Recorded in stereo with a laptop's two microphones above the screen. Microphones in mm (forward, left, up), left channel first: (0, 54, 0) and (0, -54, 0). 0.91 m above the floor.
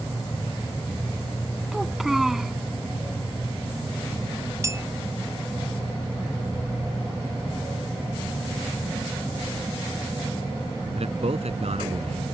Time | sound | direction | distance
1.7 | a child speaking | 5° right (ahead or behind) | ?
4.6 | a clink | 30° right (ahead or behind) | ?
10.9 | a man speaking | 75° right (ahead or behind) | ?